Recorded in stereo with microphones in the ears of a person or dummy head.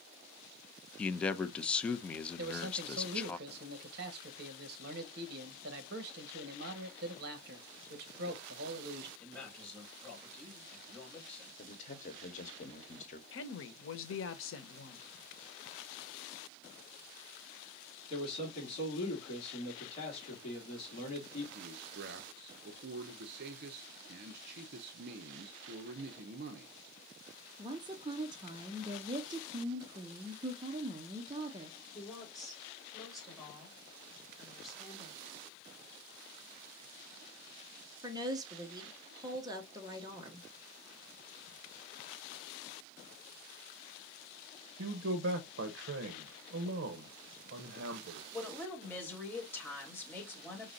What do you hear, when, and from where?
1.0 s a man speaking: 5° left (ahead or behind), 0.5 m
2.4 s a man speaking: 55° right (ahead or behind), 1.3 m
9.2 s a man speaking: 10° left (ahead or behind), 4.5 m
11.6 s a man speaking: 40° left (ahead or behind), 0.8 m
13.3 s a woman speaking: 70° left (ahead or behind), 0.9 m
18.1 s a man speaking: 30° left (ahead or behind), 2.5 m
21.5 s a man speaking: 60° right (ahead or behind), 0.7 m
27.6 s a woman speaking: 25° right (ahead or behind), 0.6 m
31.9 s a woman speaking: centre (ahead or behind), 3.5 m
38.0 s a woman speaking: 20° right (ahead or behind), 1.1 m
44.8 s a man speaking: 70° right (ahead or behind), 0.9 m
48.3 s a woman speaking: 10° left (ahead or behind), 3.5 m